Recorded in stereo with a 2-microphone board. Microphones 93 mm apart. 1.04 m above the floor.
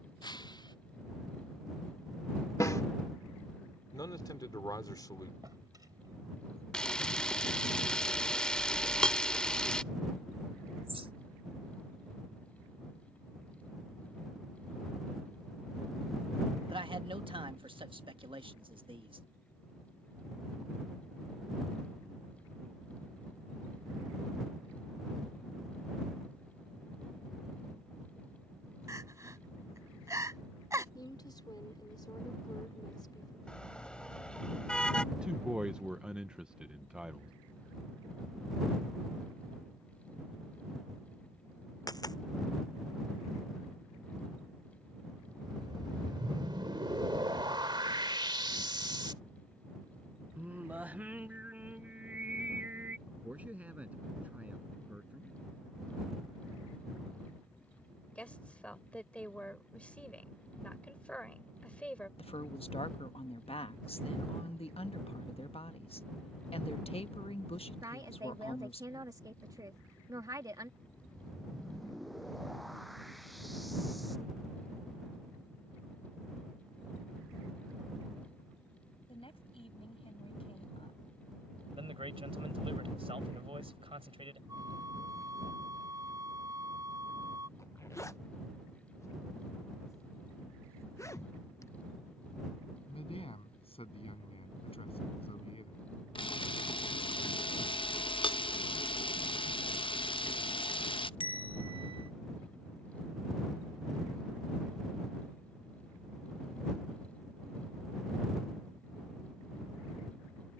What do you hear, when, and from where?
0.2 s breaking glass: 45° left (ahead or behind)
2.6 s a snare drum: 35° left (ahead or behind)
3.9 s a man speaking: 40° left (ahead or behind)
5.4 s a drawer: 40° right (ahead or behind)
6.7 s a camera shutter: 10° left (ahead or behind)
10.9 s a bird: 80° right
16.7 s a man speaking: 60° right (ahead or behind)
28.9 s crying: 35° right (ahead or behind)
30.9 s a woman speaking: 45° left (ahead or behind)
33.5 s a car horn: 10° left (ahead or behind)
35.1 s a man speaking: 10° right (ahead or behind)
41.9 s a dropped coin: 40° left (ahead or behind)
45.4 s a whoosh: 50° right (ahead or behind)
50.4 s singing: 15° right (ahead or behind)
53.1 s a man speaking: 15° right (ahead or behind)
58.1 s a woman speaking: 15° left (ahead or behind)
62.2 s a woman speaking: 85° left
67.8 s a woman speaking: 40° right (ahead or behind)
70.8 s a whoosh: centre (ahead or behind)
79.1 s a woman speaking: 75° left (ahead or behind)
81.8 s a man speaking: 75° right (ahead or behind)
84.5 s a flute: 35° right (ahead or behind)
87.6 s a zipper: 30° left (ahead or behind)
92.9 s a man speaking: 80° left
96.2 s a camera shutter: 60° left (ahead or behind)
101.2 s a bell: 80° left